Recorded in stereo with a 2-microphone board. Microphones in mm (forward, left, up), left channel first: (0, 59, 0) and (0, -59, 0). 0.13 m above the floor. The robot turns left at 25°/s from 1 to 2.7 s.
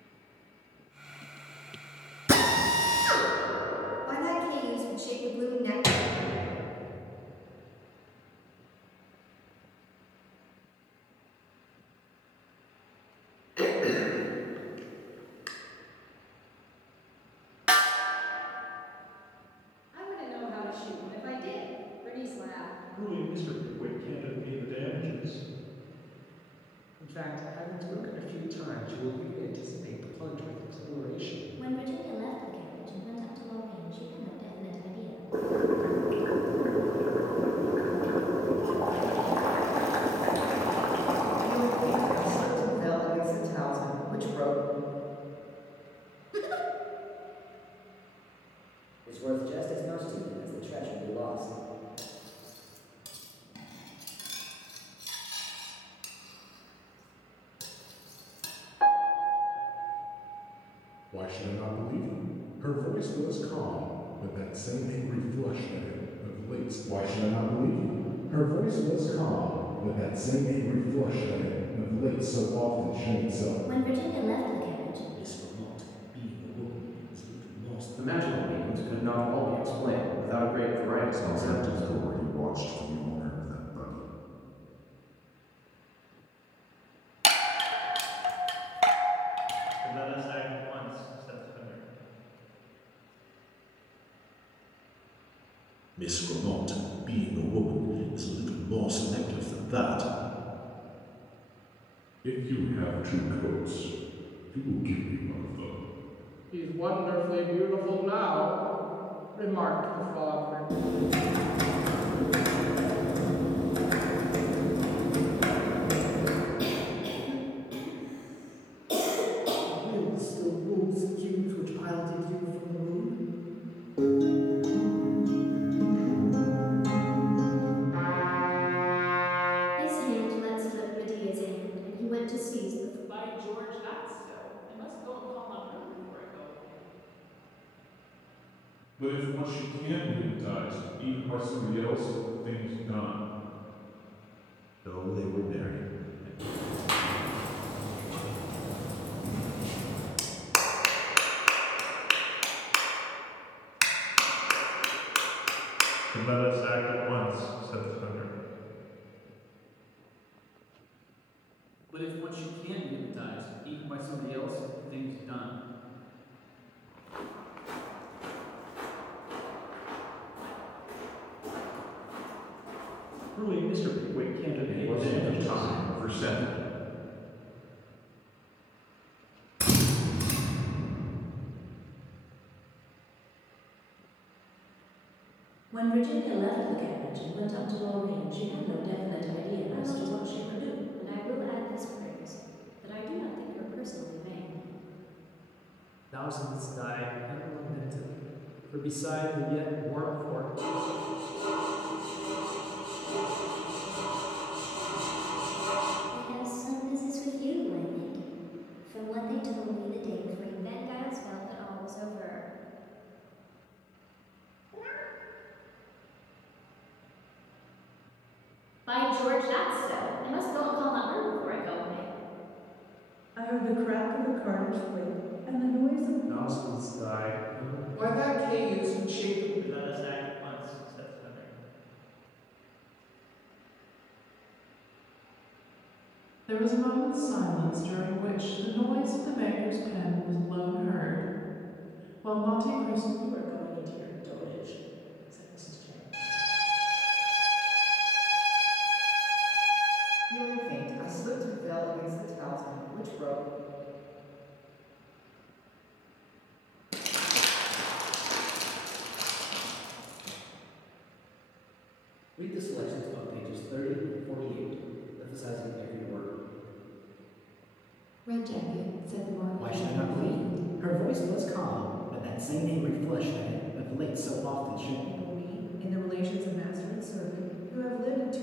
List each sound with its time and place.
2.3 s a drill: 20° right (ahead or behind), 1.1 m; by 3.3 s 30° right (ahead or behind), 1.1 m
4.0 s a woman speaking: 20° left (ahead or behind), 1.3 m
5.8 s a gunshot: 25° left (ahead or behind), 1.1 m
9.2 s whispering: 40° right (ahead or behind), 1.5 m
13.6 s throat clearing: 10° left (ahead or behind), 0.9 m
17.7 s a snare drum: 10° right (ahead or behind), 1.2 m
19.9 s a woman speaking: 10° right (ahead or behind), 2.0 m
23.0 s a man speaking: 20° right (ahead or behind), 1.6 m
27.0 s a man speaking: 10° right (ahead or behind), 1.4 m
31.6 s a woman speaking: 10° left (ahead or behind), 1.8 m
35.3 s boiling: 25° right (ahead or behind), 0.9 m
41.5 s a man speaking: 15° left (ahead or behind), 1.7 m
46.3 s a giggle: 35° right (ahead or behind), 0.6 m
49.1 s a man speaking: 15° right (ahead or behind), 1.6 m
52.0 s cutlery clinking: 30° left (ahead or behind), 1.0 m
58.8 s a piano: 5° right (ahead or behind), 1.2 m
61.1 s a man speaking: 10° left (ahead or behind), 1.2 m
66.9 s a man speaking: 15° left (ahead or behind), 1.6 m
73.7 s a woman speaking: 15° left (ahead or behind), 1.7 m
75.1 s a man speaking: 10° left (ahead or behind), 1.5 m
78.0 s a man speaking: 25° right (ahead or behind), 1.7 m
81.1 s a man speaking: 25° left (ahead or behind), 1.4 m
87.2 s a chime: 65° right (ahead or behind), 0.7 m
89.8 s a man speaking: 5° right (ahead or behind), 1.7 m
96.0 s a man speaking: 5° right (ahead or behind), 1.2 m
102.2 s a man speaking: 20° right (ahead or behind), 1.2 m
106.5 s a woman speaking: 10° right (ahead or behind), 1.1 m
110.7 s typing on a keyboard: 45° right (ahead or behind), 0.7 m
116.6 s a cough: 40° right (ahead or behind), 1.4 m
119.7 s a man speaking: 25° right (ahead or behind), 1.4 m
124.0 s a guitar: 50° right (ahead or behind), 1.9 m
127.9 s a trumpet: 30° right (ahead or behind), 1.2 m
129.8 s a woman speaking: 20° left (ahead or behind), 1.8 m
133.1 s a woman speaking: 15° right (ahead or behind), 1.5 m
139.0 s a man speaking: 10° left (ahead or behind), 1.6 m
144.8 s a man speaking: 10° left (ahead or behind), 1.2 m
146.4 s ticking: 50° right (ahead or behind), 1.8 m
150.2 s a clap: centre (ahead or behind), 0.8 m
156.1 s a man speaking: 20° left (ahead or behind), 1.1 m
161.9 s a man speaking: 20° right (ahead or behind), 1.1 m
166.9 s footsteps: 10° left (ahead or behind), 1.0 m; by 173.3 s 20° right (ahead or behind), 4.5 m
173.4 s a man speaking: 15° right (ahead or behind), 1.1 m
174.7 s a man speaking: 15° right (ahead or behind), 1.4 m
179.6 s a drill: 20° right (ahead or behind), 1.8 m
185.7 s a woman speaking: 25° right (ahead or behind), 1.9 m
189.7 s a woman speaking: 30° right (ahead or behind), 1.5 m
196.1 s a man speaking: 5° left (ahead or behind), 1.3 m
200.6 s dishes clattering: 40° right (ahead or behind), 1.7 m
206.1 s a woman speaking: 10° left (ahead or behind), 1.9 m
210.6 s a woman speaking: 25° right (ahead or behind), 1.2 m
214.7 s a cat meowing: 70° left (ahead or behind), 0.5 m
218.9 s a woman speaking: 15° right (ahead or behind), 1.4 m
223.4 s a woman speaking: 10° right (ahead or behind), 1.7 m
226.3 s a man speaking: 30° right (ahead or behind), 1.7 m
227.9 s a woman speaking: 15° right (ahead or behind), 1.9 m
229.6 s a man speaking: 30° right (ahead or behind), 1.8 m
236.5 s a woman speaking: 15° left (ahead or behind), 1.3 m
243.2 s a woman speaking: 25° right (ahead or behind), 1.9 m
246.1 s a violin: 60° left (ahead or behind), 0.5 m
250.3 s a man speaking: 30° right (ahead or behind), 1.5 m
256.9 s crumpling: 60° right (ahead or behind), 0.8 m
262.4 s a man speaking: 45° right (ahead or behind), 2.0 m
268.3 s a woman speaking: centre (ahead or behind), 1.1 m
269.6 s a man speaking: 10° right (ahead or behind), 1.3 m
275.1 s a woman speaking: 5° left (ahead or behind), 1.6 m